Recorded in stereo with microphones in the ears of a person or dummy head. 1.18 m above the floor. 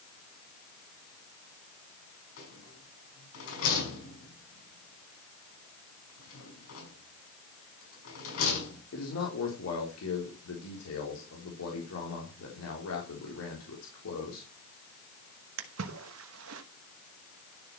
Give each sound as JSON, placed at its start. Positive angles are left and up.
{"t": 2.4, "sound": "a rattle", "side_deg": 85, "distance_m": 5.5}
{"t": 8.9, "sound": "a man speaking", "side_deg": 85, "distance_m": 3.5}
{"t": 15.6, "sound": "a splash", "side_deg": -80, "distance_m": 1.1}